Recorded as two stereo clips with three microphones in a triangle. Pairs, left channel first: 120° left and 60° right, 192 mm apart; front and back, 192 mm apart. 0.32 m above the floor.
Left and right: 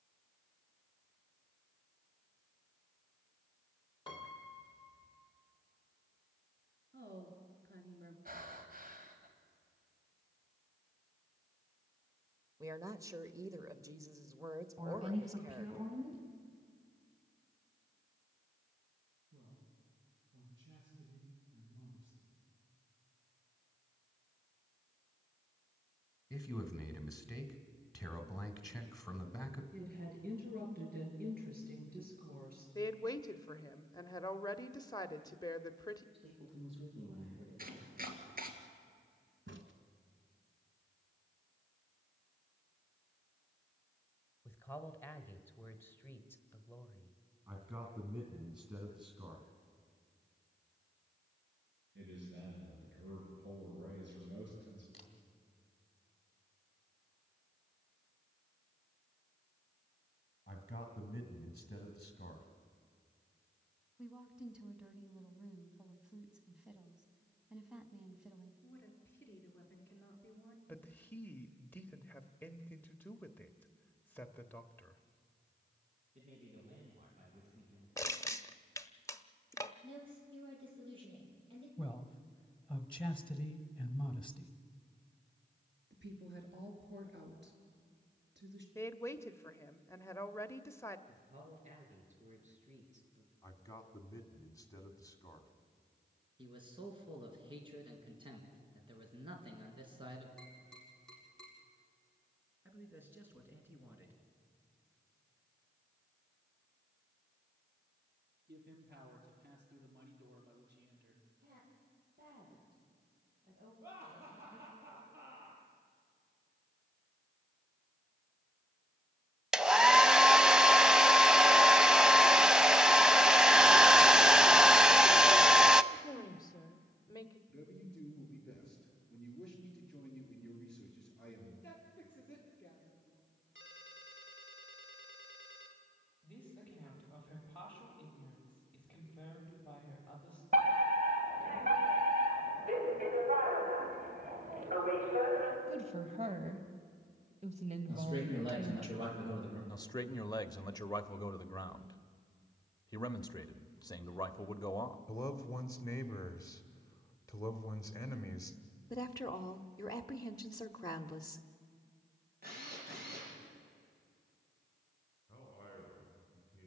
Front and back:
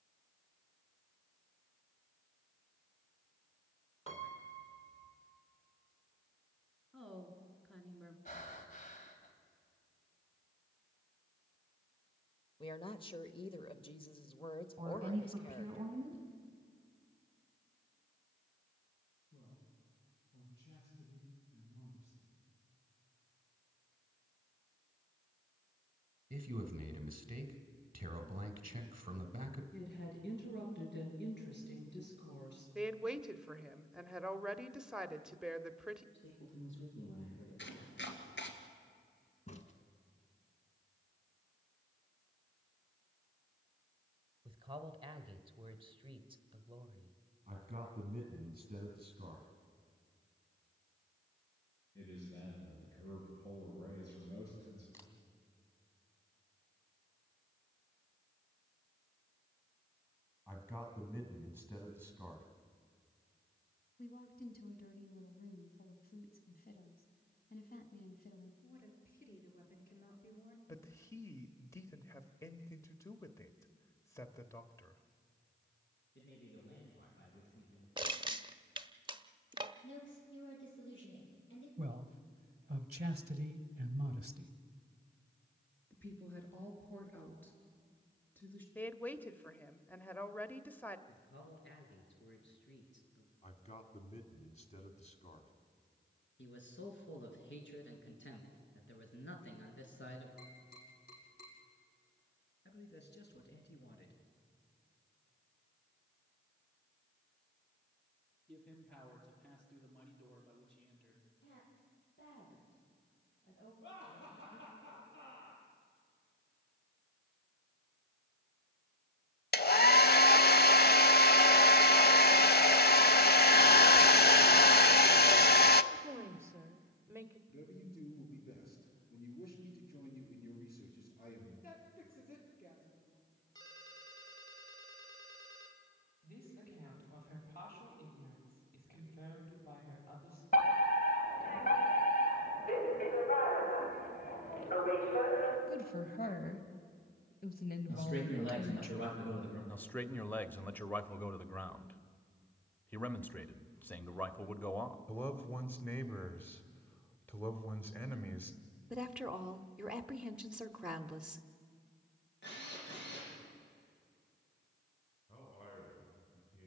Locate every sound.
4.1 s a piano: 55° left, 2.5 m
6.9 s a woman speaking: 85° right, 3.5 m
8.2 s breathing: 35° right, 2.5 m
12.6 s a woman speaking: 10° right, 0.9 m
14.8 s a woman speaking: 120° right, 2.5 m
19.3 s a man speaking: 60° right, 8.5 m
26.3 s a man speaking: 150° right, 1.6 m
29.7 s a woman speaking: 20° right, 6 m
32.8 s a woman speaking: 100° left, 0.9 m
36.1 s a man speaking: straight ahead, 8.5 m
37.6 s chopping: 20° right, 2 m
39.5 s a crack: 55° right, 1.5 m
44.5 s a man speaking: 175° right, 1.3 m
47.5 s a man speaking: 125° right, 3 m
52.0 s a man speaking: 70° right, 7 m
54.9 s a camera shutter: 75° left, 2.5 m
60.5 s a man speaking: 80° left, 2 m
64.0 s a woman speaking: 25° left, 2.5 m
68.6 s a woman speaking: 40° left, 4.5 m
70.7 s a man speaking: 50° left, 0.9 m
76.2 s a man speaking: 10° right, 4 m
78.0 s crushing: 170° left, 0.8 m
79.8 s a woman speaking: 5° left, 9 m
81.8 s a man speaking: 160° right, 1.2 m
85.9 s a woman speaking: 80° right, 4.5 m
88.8 s a woman speaking: 65° left, 0.9 m
91.1 s a man speaking: 10° right, 5 m
93.4 s a man speaking: 50° left, 2 m
96.4 s a man speaking: 5° left, 4 m
100.4 s tapping: 35° left, 7 m
102.7 s a man speaking: 20° left, 3.5 m
108.5 s a man speaking: 85° right, 5.5 m
111.4 s a woman speaking: 20° right, 10 m
113.8 s laughter: 15° left, 7 m
119.5 s a hair dryer: 25° left, 0.6 m
125.9 s a woman speaking: 130° left, 1.0 m
127.5 s a man speaking: 35° left, 6 m
131.6 s a woman speaking: 40° left, 6.5 m
133.6 s a ringtone: 70° right, 3 m
136.2 s a woman speaking: 35° left, 8 m
140.5 s a fire alarm: 25° right, 3.5 m
145.7 s a woman speaking: 15° right, 1.9 m
147.9 s a man speaking: 5° left, 6 m
149.7 s a man speaking: 70° left, 0.9 m
155.1 s a man speaking: 70° left, 1.5 m
158.9 s a woman speaking: 105° left, 0.9 m
162.4 s a drill: 20° right, 8.5 m
165.3 s a man speaking: 55° left, 4.5 m